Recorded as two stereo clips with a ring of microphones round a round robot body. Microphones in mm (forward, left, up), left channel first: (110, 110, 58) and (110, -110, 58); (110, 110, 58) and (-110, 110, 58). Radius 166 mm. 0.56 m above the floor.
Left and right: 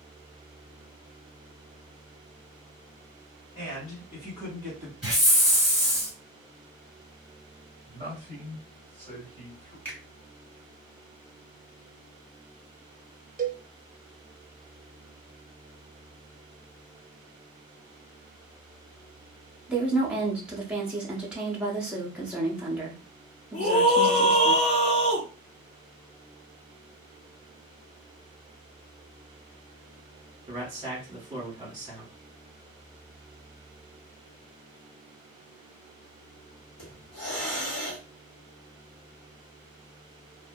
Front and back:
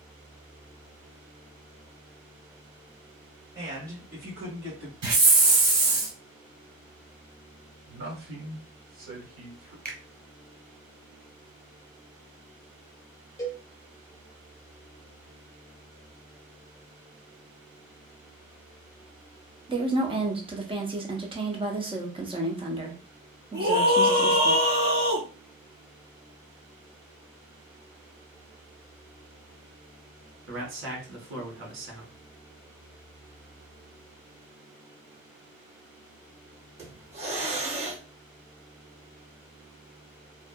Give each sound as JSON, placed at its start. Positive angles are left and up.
{"t": 3.5, "sound": "a man speaking", "azimuth_deg": 125, "distance_m": 1.7}
{"t": 5.0, "sound": "a hiss", "azimuth_deg": -175, "distance_m": 1.7}
{"t": 7.9, "sound": "a man speaking", "azimuth_deg": 165, "distance_m": 1.7}
{"t": 9.8, "sound": "a finger snap", "azimuth_deg": 170, "distance_m": 0.7}
{"t": 13.4, "sound": "a cowbell", "azimuth_deg": -65, "distance_m": 0.8}
{"t": 19.7, "sound": "a woman speaking", "azimuth_deg": -170, "distance_m": 0.7}
{"t": 23.5, "sound": "a scream", "azimuth_deg": 150, "distance_m": 1.6}
{"t": 30.5, "sound": "a man speaking", "azimuth_deg": -165, "distance_m": 1.4}
{"t": 36.8, "sound": "a hiss", "azimuth_deg": 115, "distance_m": 1.2}